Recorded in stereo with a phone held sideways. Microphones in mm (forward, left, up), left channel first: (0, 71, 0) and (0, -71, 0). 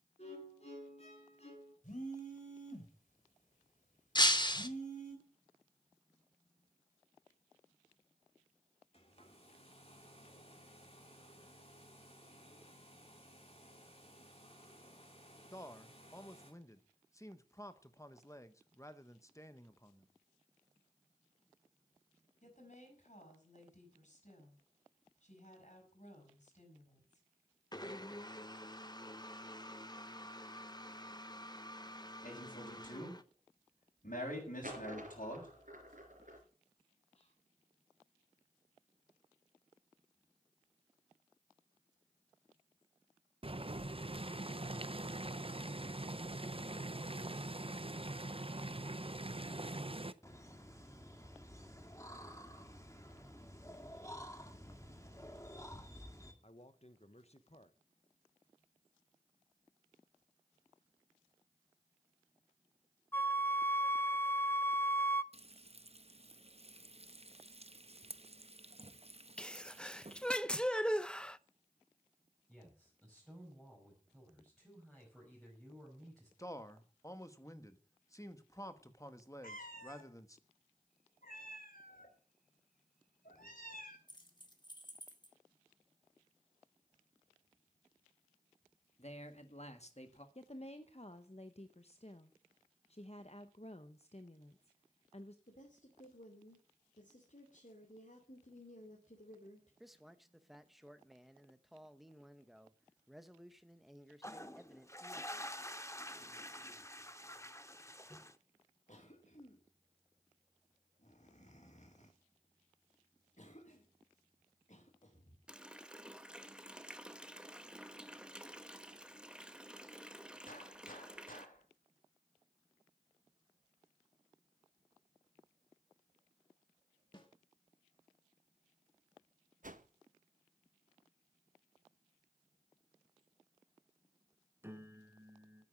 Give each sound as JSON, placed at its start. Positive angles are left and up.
{"t": 0.2, "sound": "a violin", "side_deg": 50, "distance_m": 5.5}
{"t": 1.8, "sound": "a phone buzzing", "side_deg": 60, "distance_m": 3.5}
{"t": 4.2, "sound": "breaking glass", "side_deg": 30, "distance_m": 0.9}
{"t": 8.9, "sound": "a hair dryer", "side_deg": 45, "distance_m": 2.5}
{"t": 15.5, "sound": "a man speaking", "side_deg": 20, "distance_m": 1.1}
{"t": 22.4, "sound": "a woman speaking", "side_deg": 55, "distance_m": 6.0}
{"t": 27.7, "sound": "a blender", "side_deg": 30, "distance_m": 0.7}
{"t": 32.2, "sound": "a man speaking", "side_deg": 70, "distance_m": 6.5}
{"t": 34.6, "sound": "a dropped coin", "side_deg": -65, "distance_m": 3.5}
{"t": 37.1, "sound": "whispering", "side_deg": 45, "distance_m": 1.1}
{"t": 43.4, "sound": "boiling", "side_deg": -40, "distance_m": 0.6}
{"t": 50.2, "sound": "laughter", "side_deg": 20, "distance_m": 2.0}
{"t": 56.4, "sound": "a man speaking", "side_deg": 50, "distance_m": 1.1}
{"t": 63.1, "sound": "a flute", "side_deg": 15, "distance_m": 0.6}
{"t": 65.3, "sound": "frying", "side_deg": -45, "distance_m": 0.6}
{"t": 69.4, "sound": "a sneeze", "side_deg": 5, "distance_m": 0.6}
{"t": 72.5, "sound": "a man speaking", "side_deg": 0, "distance_m": 5.5}
{"t": 76.4, "sound": "a man speaking", "side_deg": 20, "distance_m": 1.3}
{"t": 79.4, "sound": "a cat meowing", "side_deg": 80, "distance_m": 2.0}
{"t": 84.1, "sound": "keys jangling", "side_deg": 35, "distance_m": 1.6}
{"t": 89.0, "sound": "a man speaking", "side_deg": 50, "distance_m": 1.8}
{"t": 90.3, "sound": "a woman speaking", "side_deg": 45, "distance_m": 0.7}
{"t": 95.5, "sound": "a woman speaking", "side_deg": 65, "distance_m": 2.5}
{"t": 99.8, "sound": "a man speaking", "side_deg": 0, "distance_m": 1.1}
{"t": 104.2, "sound": "a toilet flushing", "side_deg": 20, "distance_m": 0.6}
{"t": 108.9, "sound": "a cough", "side_deg": 55, "distance_m": 1.9}
{"t": 115.5, "sound": "a running tap", "side_deg": -5, "distance_m": 0.7}
{"t": 120.5, "sound": "a gunshot", "side_deg": 70, "distance_m": 2.0}
{"t": 127.1, "sound": "a snare drum", "side_deg": 35, "distance_m": 1.7}
{"t": 129.6, "sound": "a whoosh", "side_deg": -65, "distance_m": 1.0}
{"t": 134.6, "sound": "a piano", "side_deg": -15, "distance_m": 2.0}